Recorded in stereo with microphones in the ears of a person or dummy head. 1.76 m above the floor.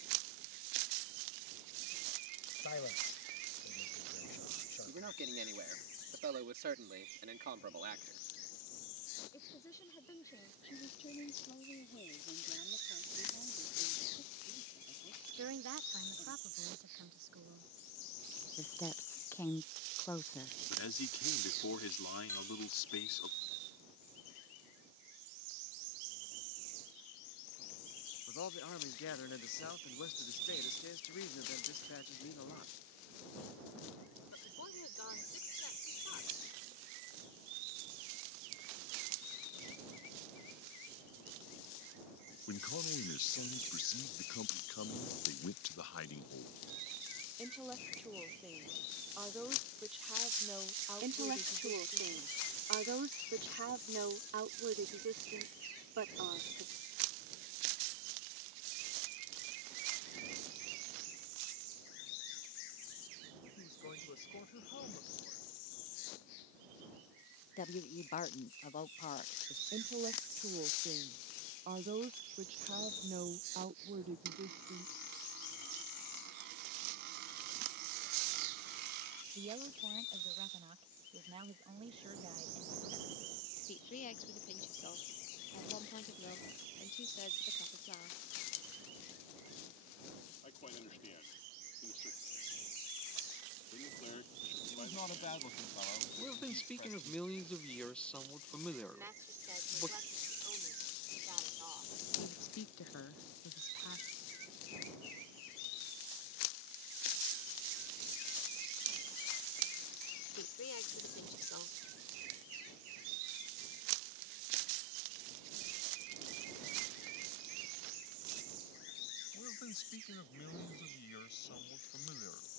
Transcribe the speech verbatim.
Silence. We're not getting anywhere. The fellow was certainly an incomparable actor. Its position had been changed. She was turning slowly ahead when down the path behind her. During that time, the proper boys had come to school. The steps came closer. But as he came before his line, a little space of... With all the armies gathered in the south and west of the state, it stands to reason that them dispatches mean a lot. But before he had gone six steps, he stopped. When Connell and his sons perceived the company coming, they went to the hiding hole. Intellectual things are those which have no outward Intellectual things are those which have no outward existence, but are... Going to escort her home, of course. W E Barton of Oak Park. Intellectual things are those which have no outward existence. The yellow torrent of the Rappahannock was now his only sure guide and companion. Eat three eggs with a pinch of salt, add one pint of milk, and two-thirds of a cup of flour. I quite understand. He was not a bad-looking fellow. We have been speaking of millions of years somewhat familiar. Master said but only that is all. He would speak to her with his passion. Beat three eggs with a pinch of salt. We have been speaking of millions of years somewhat familiar.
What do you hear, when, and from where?
2.6 s a man speaking: 65° left (ahead or behind)
4.9 s a man speaking: 55° right (ahead or behind)
9.3 s a woman speaking: 20° left (ahead or behind)
10.6 s a woman speaking: 30° left (ahead or behind)
15.4 s a woman speaking: 85° right
18.6 s a woman speaking: 10° left (ahead or behind)
20.7 s a man speaking: 80° left
22.3 s a clink: 15° left (ahead or behind)
28.3 s a man speaking: 70° left (ahead or behind)
34.3 s a woman speaking: 85° left
42.5 s a man speaking: 75° left (ahead or behind)
47.4 s a woman speaking: 5° right (ahead or behind)
51.0 s a woman speaking: 60° right (ahead or behind)
63.6 s a woman speaking: 55° left (ahead or behind)
67.6 s a woman speaking: 45° left (ahead or behind)
69.7 s a woman speaking: 40° right (ahead or behind)
74.2 s a dropped coin: 60° right (ahead or behind)
79.3 s a woman speaking: 35° right (ahead or behind)
83.7 s a woman speaking: 40° left (ahead or behind)
90.4 s a man speaking: 35° left (ahead or behind)
94.7 s a man speaking: 40° left (ahead or behind)
96.2 s a man speaking: 5° left (ahead or behind)
98.9 s a woman speaking: 15° right (ahead or behind)
102.2 s a woman speaking: 70° left (ahead or behind)
110.4 s a woman speaking: 80° left
119.3 s a man speaking: 55° left (ahead or behind)